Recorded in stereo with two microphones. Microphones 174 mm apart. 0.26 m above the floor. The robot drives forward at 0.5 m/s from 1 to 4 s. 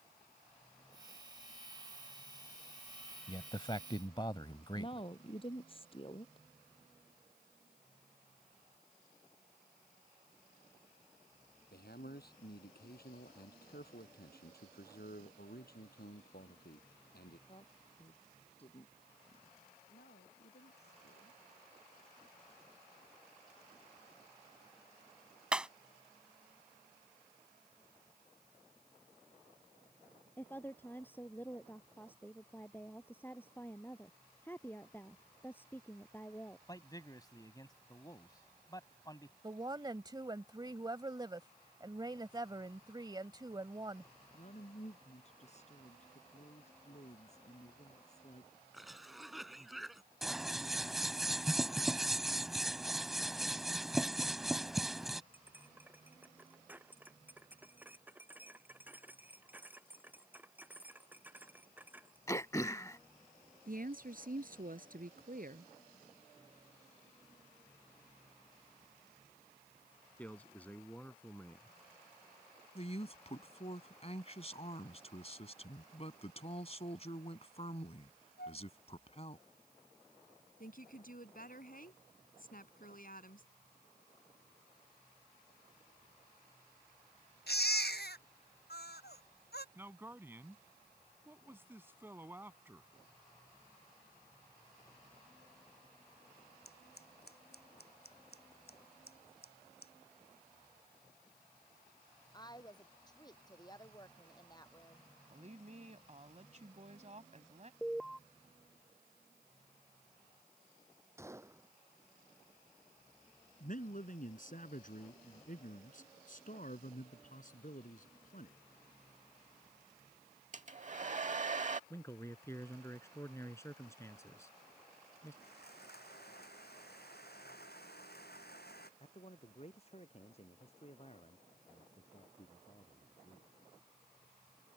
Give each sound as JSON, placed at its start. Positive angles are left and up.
{"t": 3.3, "sound": "a man speaking", "side_deg": 30}
{"t": 4.8, "sound": "a woman speaking", "side_deg": 35}
{"t": 11.7, "sound": "a man speaking", "side_deg": 70}
{"t": 17.5, "sound": "a woman speaking", "side_deg": 35}
{"t": 19.9, "sound": "a woman speaking", "side_deg": 85}
{"t": 25.5, "sound": "breaking glass", "side_deg": -5}
{"t": 30.4, "sound": "a woman speaking", "side_deg": 10}
{"t": 36.7, "sound": "a man speaking", "side_deg": 25}
{"t": 39.4, "sound": "a woman speaking", "side_deg": -25}
{"t": 44.3, "sound": "a woman speaking", "side_deg": 45}
{"t": 48.7, "sound": "a cough", "side_deg": 0}
{"t": 50.2, "sound": "scissors", "side_deg": 0}
{"t": 55.3, "sound": "cutlery clinking", "side_deg": -10}
{"t": 62.3, "sound": "throat clearing", "side_deg": 20}
{"t": 63.7, "sound": "a woman speaking", "side_deg": -60}
{"t": 70.2, "sound": "a man speaking", "side_deg": 10}
{"t": 72.8, "sound": "a man speaking", "side_deg": 40}
{"t": 78.4, "sound": "a flute", "side_deg": 75}
{"t": 80.6, "sound": "a woman speaking", "side_deg": 60}
{"t": 87.5, "sound": "a baby crying", "side_deg": 80}
{"t": 89.8, "sound": "a man speaking", "side_deg": -15}
{"t": 96.7, "sound": "scissors", "side_deg": 75}
{"t": 102.3, "sound": "a woman speaking", "side_deg": 25}
{"t": 105.3, "sound": "a woman speaking", "side_deg": -45}
{"t": 107.8, "sound": "an alarm", "side_deg": 0}
{"t": 111.2, "sound": "a gunshot", "side_deg": -15}
{"t": 113.6, "sound": "a man speaking", "side_deg": 55}
{"t": 120.5, "sound": "a hair dryer", "side_deg": -50}
{"t": 121.9, "sound": "a man speaking", "side_deg": 20}
{"t": 125.4, "sound": "sawing", "side_deg": 75}
{"t": 129.0, "sound": "a man speaking", "side_deg": 40}
{"t": 131.7, "sound": "a man speaking", "side_deg": 40}